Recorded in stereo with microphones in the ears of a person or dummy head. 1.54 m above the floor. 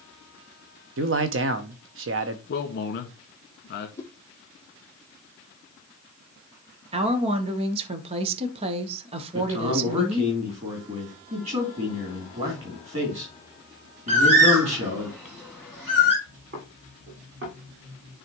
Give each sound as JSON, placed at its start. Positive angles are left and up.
{"t": 1.0, "sound": "a man speaking", "side_deg": -60, "distance_m": 0.6}
{"t": 2.5, "sound": "a man speaking", "side_deg": 60, "distance_m": 1.2}
{"t": 4.0, "sound": "a whoosh", "side_deg": 15, "distance_m": 1.1}
{"t": 6.9, "sound": "a woman speaking", "side_deg": -40, "distance_m": 1.0}
{"t": 9.3, "sound": "a man speaking", "side_deg": -30, "distance_m": 3.0}
{"t": 14.1, "sound": "a bird", "side_deg": -5, "distance_m": 1.2}
{"t": 16.2, "sound": "footsteps", "side_deg": -50, "distance_m": 5.0}